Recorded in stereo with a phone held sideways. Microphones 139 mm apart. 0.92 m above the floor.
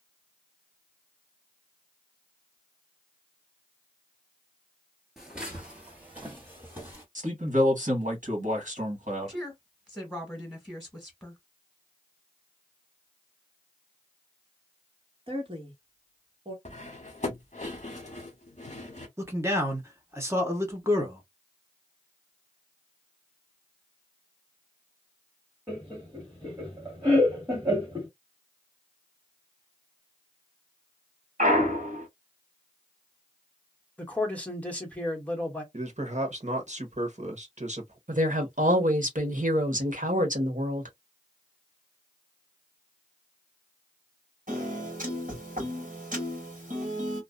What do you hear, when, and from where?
5.2 s footsteps: centre (ahead or behind), 1.1 m; by 7.0 s 15° right (ahead or behind), 1.8 m
7.2 s a man speaking: 65° right (ahead or behind), 1.5 m
9.3 s a woman speaking: centre (ahead or behind), 1.0 m
15.3 s a woman speaking: 40° right (ahead or behind), 1.3 m
16.6 s cutlery clinking: 60° left (ahead or behind), 1.0 m
19.2 s a man speaking: 20° right (ahead or behind), 0.9 m
25.7 s laughter: 20° right (ahead or behind), 1.6 m
31.4 s a clunk: 70° right (ahead or behind), 0.8 m
34.0 s a man speaking: 10° left (ahead or behind), 1.1 m
35.7 s a man speaking: 60° right (ahead or behind), 0.9 m
38.1 s a woman speaking: 75° right (ahead or behind), 1.0 m
44.5 s a piano: 70° right (ahead or behind), 1.4 m